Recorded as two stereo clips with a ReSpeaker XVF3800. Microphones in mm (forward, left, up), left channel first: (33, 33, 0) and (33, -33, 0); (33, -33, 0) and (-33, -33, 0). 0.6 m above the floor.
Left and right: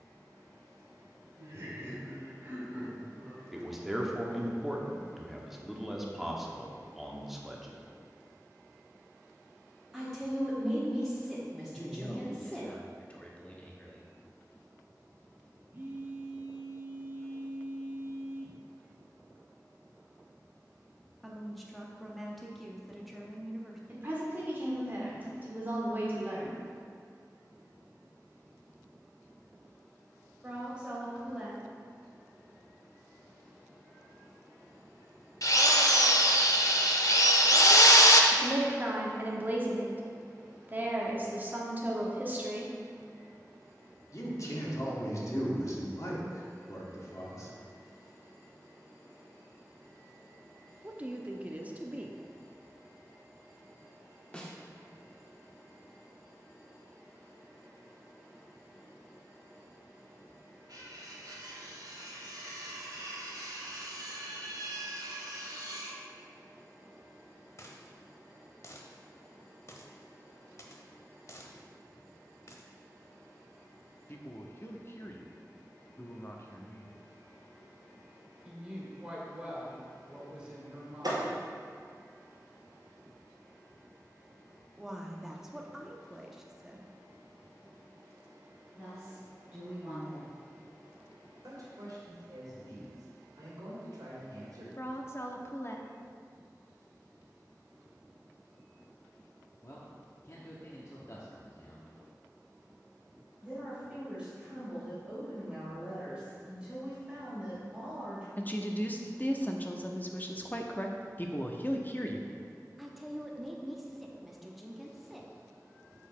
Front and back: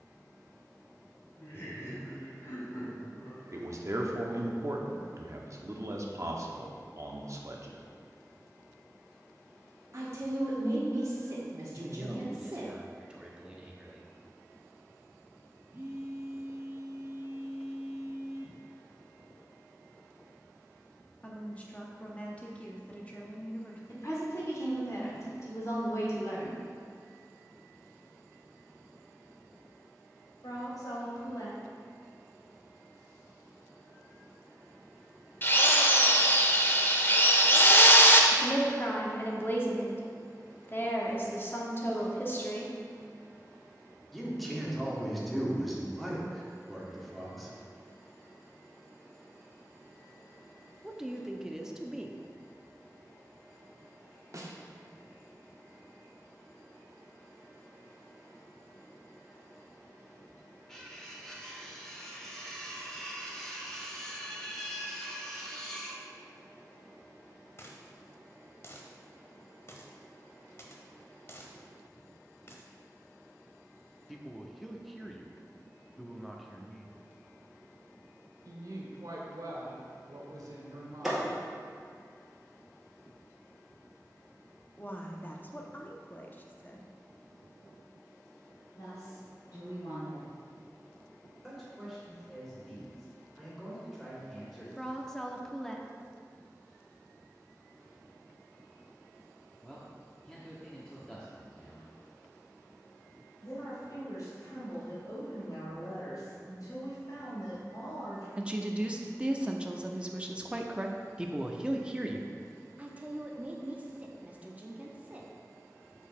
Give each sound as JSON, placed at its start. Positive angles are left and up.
{"t": 1.4, "sound": "laughter", "azimuth_deg": -50, "distance_m": 2.5}
{"t": 3.5, "sound": "a man speaking", "azimuth_deg": -175, "distance_m": 0.9}
{"t": 9.9, "sound": "a woman speaking", "azimuth_deg": 180, "distance_m": 1.4}
{"t": 11.7, "sound": "a man speaking", "azimuth_deg": 130, "distance_m": 0.9}
{"t": 15.7, "sound": "a phone buzzing", "azimuth_deg": -135, "distance_m": 1.0}
{"t": 21.2, "sound": "a woman speaking", "azimuth_deg": 0, "distance_m": 0.7}
{"t": 23.9, "sound": "a woman speaking", "azimuth_deg": -35, "distance_m": 1.9}
{"t": 30.4, "sound": "a woman speaking", "azimuth_deg": -15, "distance_m": 2.5}
{"t": 35.4, "sound": "a drill", "azimuth_deg": 55, "distance_m": 0.7}
{"t": 38.3, "sound": "a woman speaking", "azimuth_deg": -40, "distance_m": 1.1}
{"t": 44.1, "sound": "a man speaking", "azimuth_deg": 90, "distance_m": 1.4}
{"t": 50.8, "sound": "a woman speaking", "azimuth_deg": -110, "distance_m": 0.5}
{"t": 54.3, "sound": "a snare drum", "azimuth_deg": 165, "distance_m": 0.9}
{"t": 60.7, "sound": "cutlery clinking", "azimuth_deg": -85, "distance_m": 1.2}
{"t": 67.6, "sound": "a dropped coin", "azimuth_deg": 45, "distance_m": 0.9}
{"t": 74.1, "sound": "a man speaking", "azimuth_deg": 90, "distance_m": 0.7}
{"t": 78.5, "sound": "a woman speaking", "azimuth_deg": -165, "distance_m": 1.6}
{"t": 81.0, "sound": "a thud", "azimuth_deg": -95, "distance_m": 1.9}
{"t": 84.8, "sound": "a woman speaking", "azimuth_deg": -15, "distance_m": 0.7}
{"t": 88.7, "sound": "a woman speaking", "azimuth_deg": -10, "distance_m": 2.5}
{"t": 91.4, "sound": "a man speaking", "azimuth_deg": -85, "distance_m": 2.5}
{"t": 94.8, "sound": "a woman speaking", "azimuth_deg": 80, "distance_m": 0.7}
{"t": 99.6, "sound": "a man speaking", "azimuth_deg": 75, "distance_m": 0.8}
{"t": 103.4, "sound": "a woman speaking", "azimuth_deg": -15, "distance_m": 2.5}
{"t": 108.4, "sound": "a woman speaking", "azimuth_deg": 120, "distance_m": 0.6}
{"t": 111.2, "sound": "a man speaking", "azimuth_deg": 115, "distance_m": 0.6}
{"t": 112.8, "sound": "a woman speaking", "azimuth_deg": -175, "distance_m": 0.8}